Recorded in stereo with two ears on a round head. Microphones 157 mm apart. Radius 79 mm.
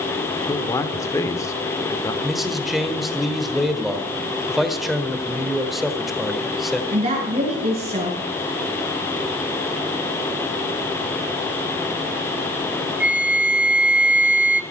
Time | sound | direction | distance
0.5 | a man speaking | 15° left (ahead or behind) | 0.9 m
2.2 | a man speaking | centre (ahead or behind) | 1.4 m
6.9 | a woman speaking | 40° right (ahead or behind) | 6 m
13.0 | a flute | 5° right (ahead or behind) | 0.6 m